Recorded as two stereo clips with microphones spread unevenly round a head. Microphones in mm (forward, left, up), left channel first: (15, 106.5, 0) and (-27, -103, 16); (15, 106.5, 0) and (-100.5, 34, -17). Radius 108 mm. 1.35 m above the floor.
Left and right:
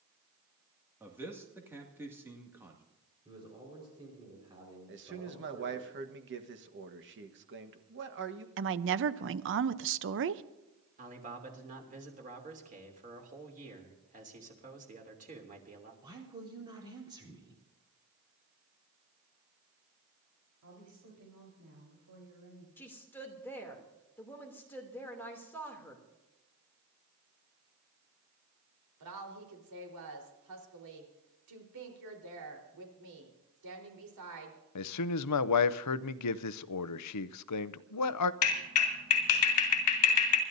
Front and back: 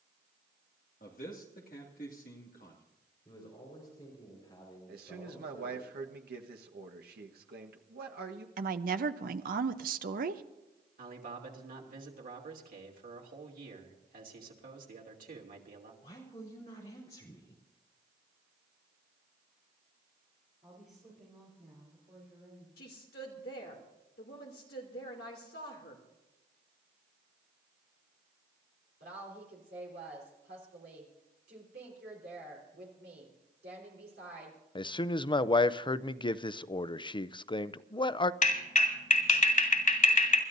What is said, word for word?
Of this, the captive seemed confident. As soon as my wife heard me give this order, she exclaimed, "What are you—" Am I never going on with the story? Ali Baba did not visit the robber's cave for a whole year, as he supposed the other two might be alive. Why will you not answer me? I'll be slipping off now before you're ready. She stood there. The woman stood there and I saw her. But all he could say was, huskily, "To think you're there with me, standing beside." As soon as my wife heard me give this order, she exclaimed, "What are—"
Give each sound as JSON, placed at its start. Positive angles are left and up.
{"t": 1.0, "sound": "a man speaking", "azimuth_deg": -20, "distance_m": 2.0}
{"t": 3.2, "sound": "a man speaking", "azimuth_deg": -30, "distance_m": 4.5}
{"t": 4.9, "sound": "a man speaking", "azimuth_deg": -140, "distance_m": 1.3}
{"t": 8.6, "sound": "a woman speaking", "azimuth_deg": -135, "distance_m": 0.7}
{"t": 11.0, "sound": "a man speaking", "azimuth_deg": -155, "distance_m": 3.0}
{"t": 16.0, "sound": "a woman speaking", "azimuth_deg": -30, "distance_m": 3.5}
{"t": 20.6, "sound": "a woman speaking", "azimuth_deg": -85, "distance_m": 4.0}
{"t": 22.8, "sound": "a woman speaking", "azimuth_deg": 0, "distance_m": 2.5}
{"t": 29.0, "sound": "a woman speaking", "azimuth_deg": -100, "distance_m": 4.0}
{"t": 34.8, "sound": "a man speaking", "azimuth_deg": 85, "distance_m": 0.5}
{"t": 38.4, "sound": "a clap", "azimuth_deg": 55, "distance_m": 2.5}